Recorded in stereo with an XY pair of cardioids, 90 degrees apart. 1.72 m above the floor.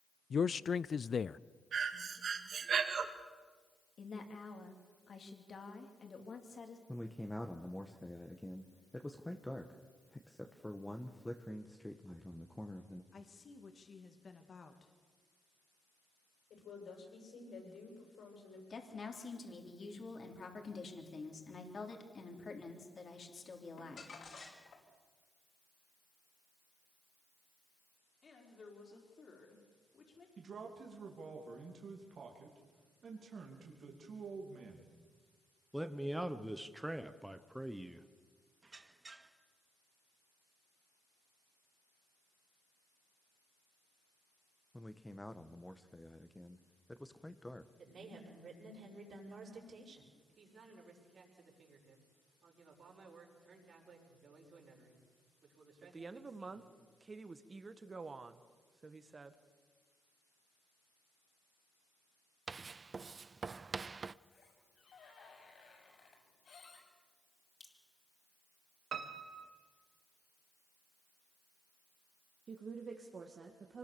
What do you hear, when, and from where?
0.3 s a man speaking: 45° left, 0.5 m
1.7 s breathing: 60° right, 2.0 m
4.0 s a woman speaking: 50° left, 3.5 m
6.9 s a man speaking: 5° left, 1.4 m
13.1 s a woman speaking: 45° left, 2.0 m
16.5 s a woman speaking: 70° left, 8.5 m
18.7 s a woman speaking: 45° left, 3.5 m
23.8 s crumpling: 50° left, 5 m
28.2 s a woman speaking: 45° left, 5 m
30.4 s a man speaking: 60° right, 3 m
35.7 s a man speaking: 10° right, 1.1 m
38.6 s a squeak: 30° right, 2 m
44.7 s a man speaking: 10° left, 1.4 m
47.8 s a woman speaking: 60° right, 6 m
50.3 s a man speaking: 60° right, 5.5 m
55.8 s a woman speaking: 35° right, 1.5 m
62.5 s writing: 35° right, 0.5 m
64.3 s a squeak: 60° left, 7 m
67.6 s dripping: 40° left, 4 m
68.9 s a piano: 60° right, 1.5 m
72.5 s a woman speaking: 50° right, 1.8 m